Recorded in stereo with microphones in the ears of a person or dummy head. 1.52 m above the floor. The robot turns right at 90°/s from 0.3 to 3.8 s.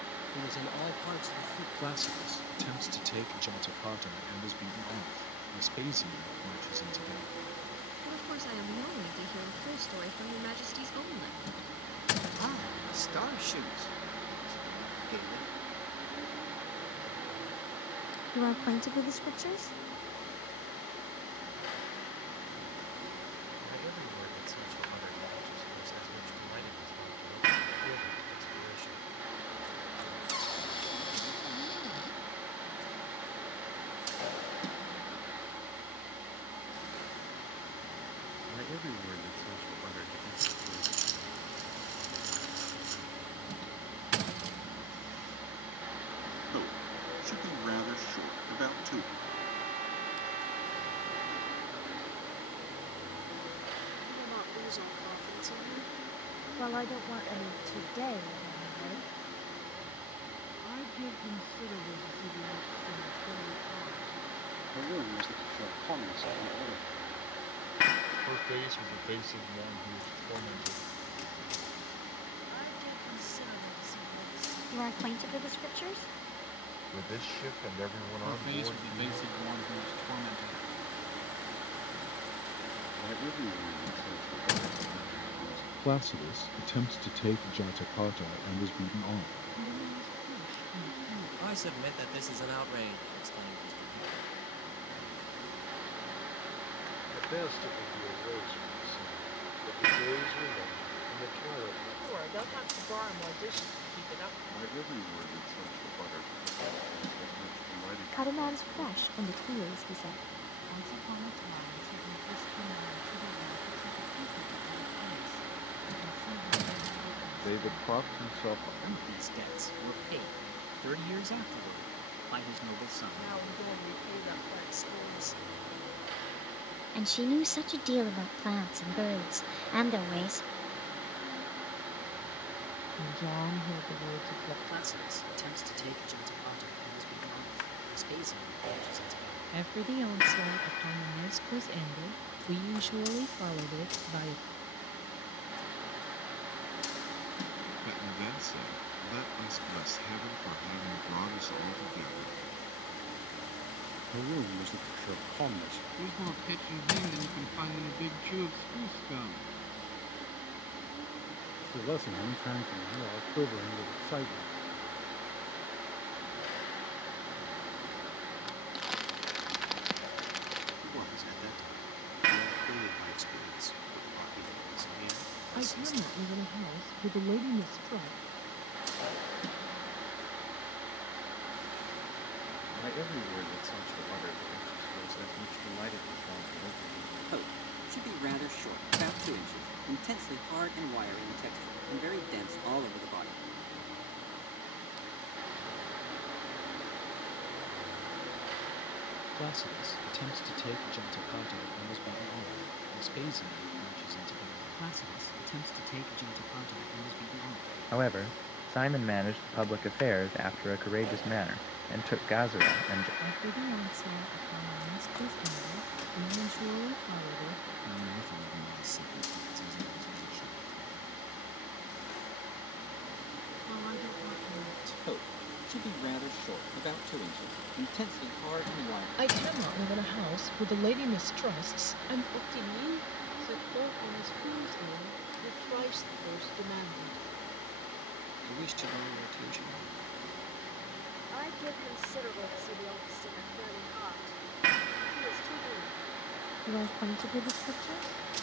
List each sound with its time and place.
0.3 s a man speaking: 10° left; by 1.6 s 130° left
1.8 s a man speaking: 160° left; by 7.3 s 15° right
8.1 s a woman speaking: 55° right (ahead or behind)
12.3 s a man speaking: 85° right
18.4 s a woman speaking: 80° left
23.6 s a man speaking: 85° right
30.3 s a cupboard door: 20° left (ahead or behind)
38.5 s a man speaking: 10° right (ahead or behind)
39.9 s keys jangling: 70° right (ahead or behind)
46.5 s a man speaking: 80° right
49.1 s a trumpet: 40° right (ahead or behind)
54.0 s a woman speaking: 70° right (ahead or behind)
56.6 s a woman speaking: 15° left (ahead or behind)
60.6 s a woman speaking: 10° left (ahead or behind)
64.7 s a man speaking: 25° right (ahead or behind)
68.3 s a man speaking: 45° right (ahead or behind)
72.5 s a woman speaking: 85° right
74.7 s a woman speaking: 10° left (ahead or behind)
76.9 s a man speaking: centre (ahead or behind)
78.2 s a man speaking: 30° right (ahead or behind)
83.0 s a man speaking: 15° left (ahead or behind)
85.8 s a man speaking: 35° left (ahead or behind)
89.5 s a woman speaking: 65° right (ahead or behind)
91.4 s a man speaking: 75° right (ahead or behind)
97.1 s a man speaking: 10° left (ahead or behind)
102.0 s a woman speaking: 5° right (ahead or behind)
104.5 s a man speaking: 15° left (ahead or behind)
108.1 s a woman speaking: 15° left (ahead or behind)
110.7 s a woman speaking: 50° right (ahead or behind)
117.4 s a man speaking: 30° left (ahead or behind)
118.8 s a man speaking: 75° right (ahead or behind)
123.2 s a woman speaking: 80° left
127.0 s a woman speaking: 5° right (ahead or behind)
133.0 s a woman speaking: 25° left (ahead or behind)
134.7 s a man speaking: 70° right (ahead or behind)
139.5 s a woman speaking: 40° right (ahead or behind)
147.8 s a man speaking: 70° right (ahead or behind)
154.1 s a man speaking: 55° right (ahead or behind)
156.0 s a man speaking: 10° right (ahead or behind)
161.6 s a man speaking: 15° left (ahead or behind)
168.4 s crumpling: centre (ahead or behind)
170.8 s a man speaking: 85° right
175.6 s a woman speaking: 60° right (ahead or behind)
182.8 s a man speaking: 15° left (ahead or behind)
187.3 s a man speaking: 55° right (ahead or behind)
199.3 s a man speaking: 30° left (ahead or behind)
204.7 s a man speaking: 10° left (ahead or behind)
207.9 s a man speaking: centre (ahead or behind)
213.2 s a woman speaking: 50° right (ahead or behind)
217.8 s a man speaking: 90° right
223.7 s a woman speaking: 70° right (ahead or behind)
225.1 s a man speaking: 30° left (ahead or behind)
229.2 s a woman speaking: 45° right (ahead or behind)
232.3 s a woman speaking: 65° right (ahead or behind)
238.4 s a man speaking: 60° right (ahead or behind)
241.3 s a woman speaking: 15° right (ahead or behind)
246.7 s a woman speaking: 25° left (ahead or behind)